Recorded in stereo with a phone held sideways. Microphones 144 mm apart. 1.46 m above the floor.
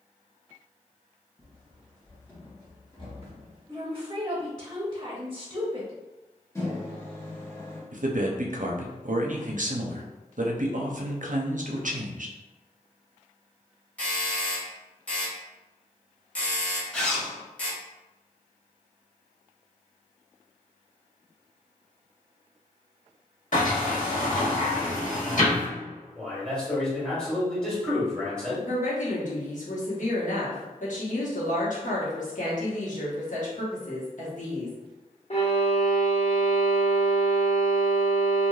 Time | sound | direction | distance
1.4 | running footsteps | 20° right (ahead or behind) | 1.5 m
3.7 | a woman speaking | 25° right (ahead or behind) | 0.6 m
6.5 | a microwave | 20° left (ahead or behind) | 1.0 m
7.9 | a man speaking | 65° right (ahead or behind) | 0.5 m
14.0 | a doorbell | 10° left (ahead or behind) | 1.4 m
16.9 | a zipper | 10° left (ahead or behind) | 1.9 m
23.5 | a sliding door | 65° left (ahead or behind) | 1.5 m
26.1 | a man speaking | 5° left (ahead or behind) | 1.7 m
28.7 | a woman speaking | 60° left (ahead or behind) | 1.1 m
35.3 | a violin | 50° left (ahead or behind) | 1.2 m